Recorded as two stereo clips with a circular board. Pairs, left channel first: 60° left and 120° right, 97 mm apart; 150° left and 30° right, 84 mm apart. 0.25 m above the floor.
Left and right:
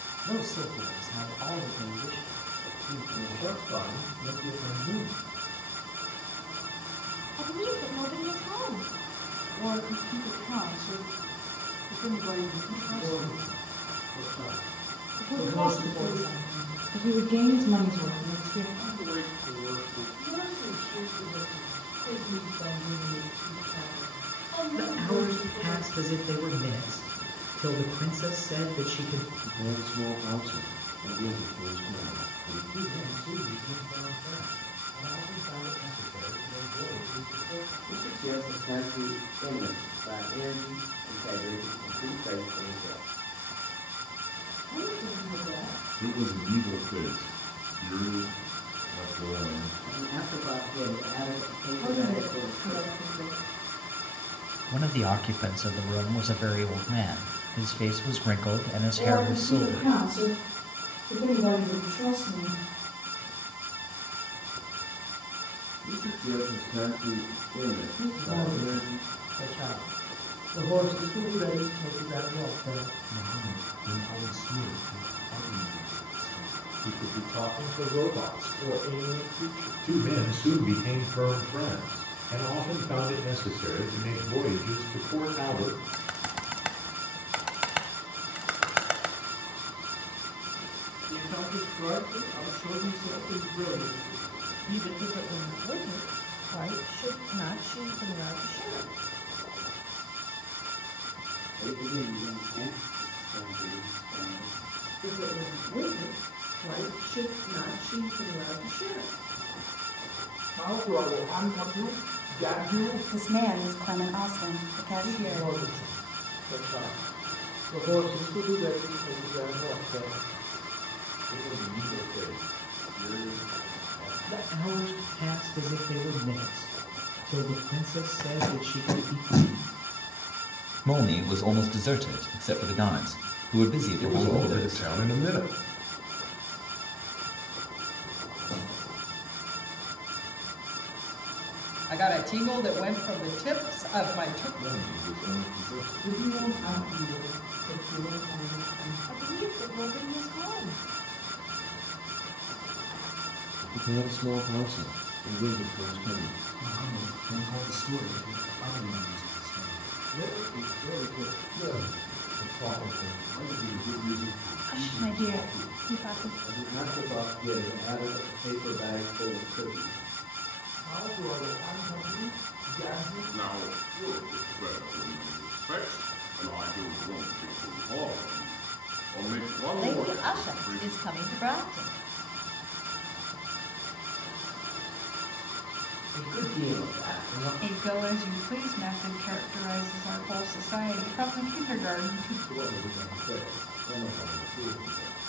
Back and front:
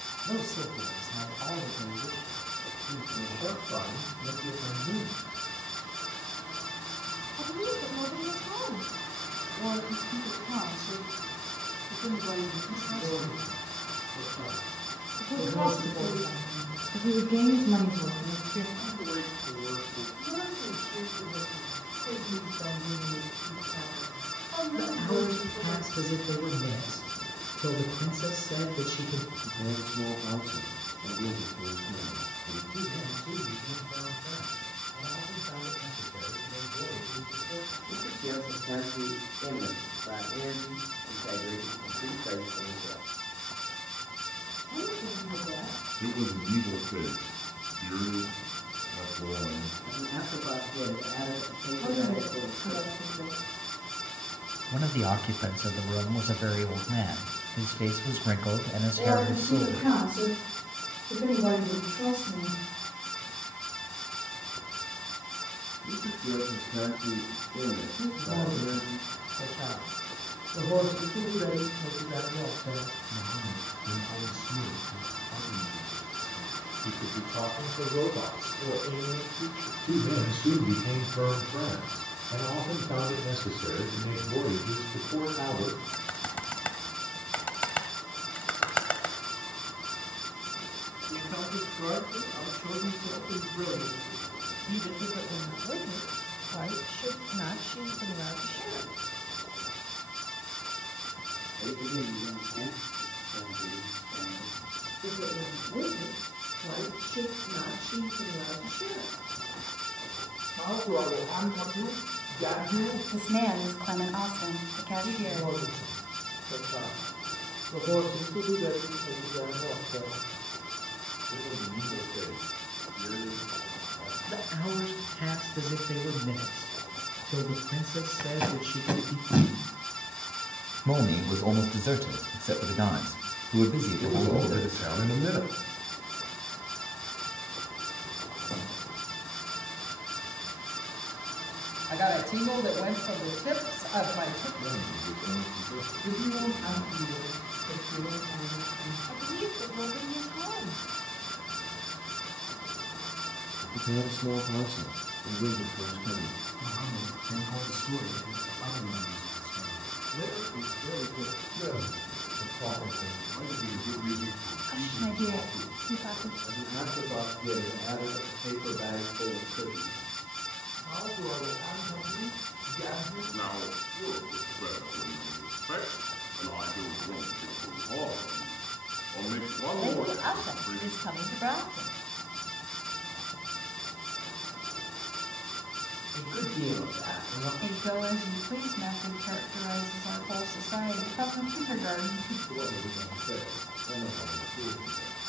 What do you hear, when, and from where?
0.2 s a man speaking: 25° right, 1.8 m
3.1 s a man speaking: 45° left, 8.5 m
7.4 s a woman speaking: 45° right, 1.4 m
9.6 s a woman speaking: 5° right, 1.9 m
12.7 s a woman speaking: 5° right, 3.5 m
15.2 s a woman speaking: 95° right, 4.5 m
18.8 s a man speaking: 160° right, 3 m
20.2 s a woman speaking: 40° left, 7.5 m
24.8 s a man speaking: straight behind, 2.5 m
29.3 s a man speaking: 90° right, 4 m
32.7 s a man speaking: 50° left, 4 m
37.9 s a man speaking: straight ahead, 8.5 m
44.7 s a woman speaking: 20° left, 7.5 m
46.0 s a man speaking: 85° right, 2.0 m
49.9 s a man speaking: 70° right, 2.5 m
51.8 s a woman speaking: 65° right, 1.8 m
54.7 s a man speaking: 15° right, 1.0 m
59.0 s a woman speaking: 45° left, 6 m
65.8 s a man speaking: 80° right, 2 m
68.0 s a woman speaking: 55° right, 1.6 m
73.1 s a man speaking: 45° left, 1.2 m
76.8 s a man speaking: 75° right, 4 m
79.8 s a man speaking: 45° right, 4.5 m
85.9 s typing on a keyboard: 175° right, 0.7 m
91.1 s a man speaking: 85° right, 3 m
95.0 s a woman speaking: 90° left, 1.3 m
101.6 s a man speaking: 15° left, 6.5 m
105.0 s a woman speaking: 5° right, 3 m
110.6 s a woman speaking: 70° right, 5.5 m
113.1 s a woman speaking: 95° right, 1.4 m
115.0 s a woman speaking: 80° right, 5 m
121.3 s a man speaking: 35° left, 8.5 m
124.3 s a man speaking: 110° right, 3 m
128.2 s tape being pulled: 35° left, 0.9 m
130.8 s a man speaking: 25° right, 1.1 m
134.0 s a man speaking: 10° right, 1.3 m
138.5 s a dropped coin: 30° left, 6 m
141.9 s a woman speaking: 30° right, 1.4 m
144.6 s a man speaking: 165° right, 2 m
146.0 s a woman speaking: 40° left, 3 m
149.1 s a woman speaking: 60° left, 1.2 m
153.6 s a man speaking: 110° right, 2.5 m
156.6 s a man speaking: 135° right, 2 m
160.1 s a man speaking: 125° right, 2.5 m
161.5 s a man speaking: 50° left, 4.5 m
163.3 s a man speaking: 60° left, 2 m
164.7 s a woman speaking: 10° right, 1.1 m
166.4 s a man speaking: 25° left, 7.5 m
170.8 s a woman speaking: 5° right, 7.5 m
173.3 s a man speaking: 155° right, 2.5 m
179.8 s a woman speaking: 50° right, 1.1 m
186.1 s a man speaking: straight ahead, 7.5 m
187.6 s a woman speaking: 45° right, 1.5 m
192.5 s a man speaking: 5° right, 8 m